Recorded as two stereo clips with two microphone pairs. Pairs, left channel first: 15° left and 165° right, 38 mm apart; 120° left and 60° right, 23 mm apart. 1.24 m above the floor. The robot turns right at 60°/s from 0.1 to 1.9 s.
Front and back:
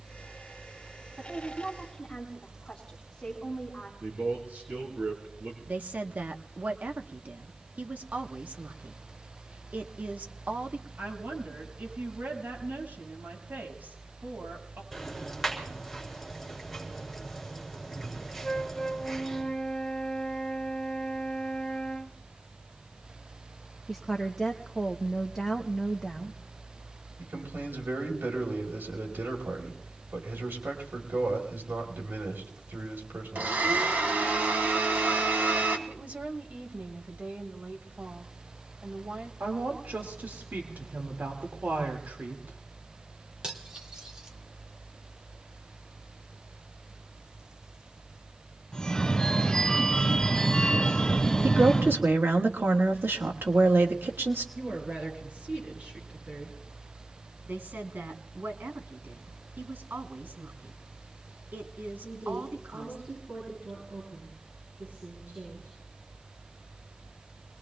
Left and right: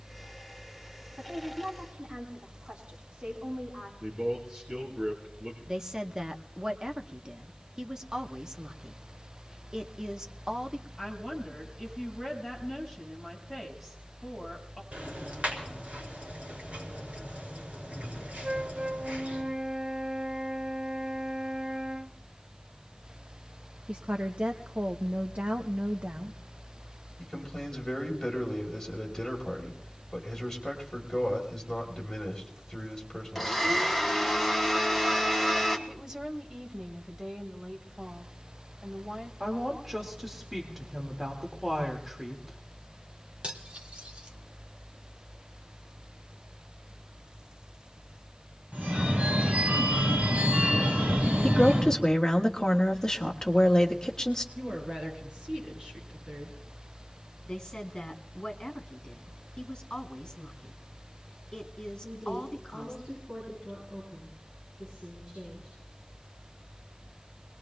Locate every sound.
1.2 s a woman speaking: 95° right, 2.5 m; by 3.9 s 55° right, 2.5 m
4.0 s a man speaking: 115° right, 4 m
5.7 s a woman speaking: 120° right, 1.0 m
11.0 s a woman speaking: 140° right, 5.5 m
14.9 s ticking: 75° right, 6 m
18.4 s a flute: 40° right, 0.5 m
23.9 s a woman speaking: 70° right, 0.8 m
27.2 s a man speaking: 165° right, 4 m
33.4 s a blender: 145° right, 3 m
35.9 s a woman speaking: 120° right, 1.8 m
39.4 s a woman speaking: 135° right, 2.0 m
43.4 s cutlery clinking: 90° right, 1.9 m
48.7 s a phone ringing: 60° right, 4 m
51.4 s a woman speaking: 170° right, 1.5 m
54.5 s a woman speaking: 110° right, 9.5 m
57.5 s a woman speaking: 175° left, 3.5 m
62.0 s a woman speaking: 125° right, 8.5 m